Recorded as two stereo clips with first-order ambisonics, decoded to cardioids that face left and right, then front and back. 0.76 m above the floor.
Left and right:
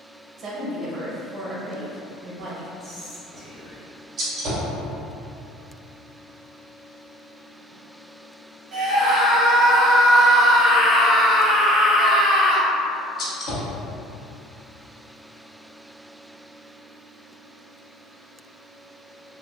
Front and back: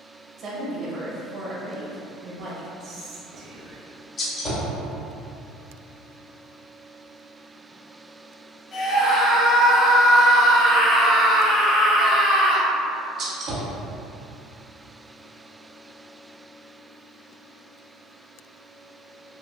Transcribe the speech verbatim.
That would be the verb for your blankets.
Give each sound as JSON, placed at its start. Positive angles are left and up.
{"t": 0.4, "sound": "a woman speaking", "azimuth_deg": -135, "distance_m": 0.7}
{"t": 2.8, "sound": "whispering", "azimuth_deg": 175, "distance_m": 0.5}
{"t": 4.2, "sound": "a gunshot", "azimuth_deg": -40, "distance_m": 1.4}
{"t": 8.7, "sound": "a scream", "azimuth_deg": -45, "distance_m": 1.4}
{"t": 13.2, "sound": "a gunshot", "azimuth_deg": 130, "distance_m": 1.1}